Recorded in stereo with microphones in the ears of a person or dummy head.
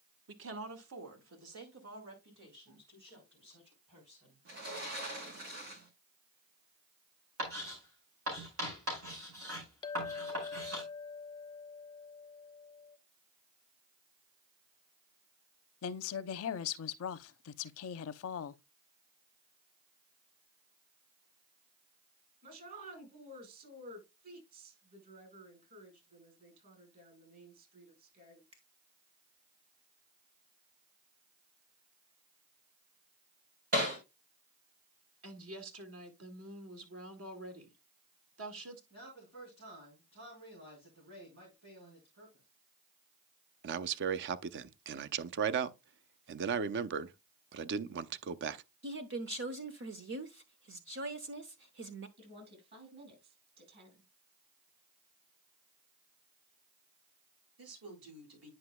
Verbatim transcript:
We cannot afford, for the sake of our reputations, to shelter such a person. Then Sir Gaheris was wroth that Sir Kay had a fall. Mashang bore sore feats, the driver encouraged them as they tottered down the main street of Skagg. And yesternight the moon was round already. Thou shouldst... Now for the first time, Tom realized that the raid might fail in its purpose. And I was very happy then, and I jumped right out. And then I remembered, but I didn't want to go back. He had been chosen for his youth, his joyousness, his... Me it wanted five minutes to ten. This will do to be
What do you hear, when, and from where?
0.3 s a woman speaking: 65° right (ahead or behind), 1.1 m; by 4.5 s 55° right (ahead or behind), 4 m
4.5 s a sliding door: 50° right (ahead or behind), 1.1 m
7.4 s writing: 75° right (ahead or behind), 4.5 m
9.8 s a clink: 25° left (ahead or behind), 0.5 m
15.8 s a woman speaking: 80° left, 0.6 m
22.4 s a woman speaking: 50° right (ahead or behind), 5.5 m
28.5 s a finger snap: 25° right (ahead or behind), 1.0 m
33.7 s hammering: 45° right (ahead or behind), 1.8 m
35.2 s a woman speaking: 75° right (ahead or behind), 1.8 m
38.9 s a man speaking: 55° right (ahead or behind), 4 m
43.6 s a man speaking: 60° right (ahead or behind), 0.6 m
48.8 s a woman speaking: 55° right (ahead or behind), 0.8 m
52.2 s a woman speaking: 55° right (ahead or behind), 7.5 m
57.6 s a woman speaking: 80° right, 7 m